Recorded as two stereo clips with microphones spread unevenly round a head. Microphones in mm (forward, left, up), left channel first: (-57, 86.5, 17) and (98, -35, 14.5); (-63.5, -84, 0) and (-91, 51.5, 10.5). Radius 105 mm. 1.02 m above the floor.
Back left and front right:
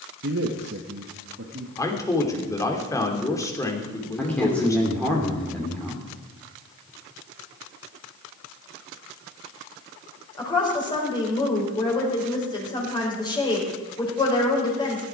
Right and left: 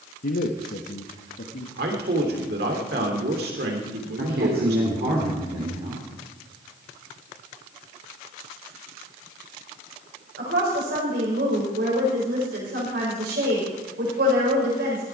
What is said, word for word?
He did, but he but he I told you that I found your strength I between can't see toes. any harm in it anyhow. Across the sun being moved, wherewith is listed sometimes the shade, which for their own defense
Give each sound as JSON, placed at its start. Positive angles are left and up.
{"t": 0.2, "sound": "a man speaking", "azimuth_deg": -75, "distance_m": 1.2}
{"t": 1.8, "sound": "a man speaking", "azimuth_deg": 65, "distance_m": 3.0}
{"t": 4.2, "sound": "a man speaking", "azimuth_deg": 60, "distance_m": 2.5}
{"t": 10.4, "sound": "a woman speaking", "azimuth_deg": 75, "distance_m": 5.5}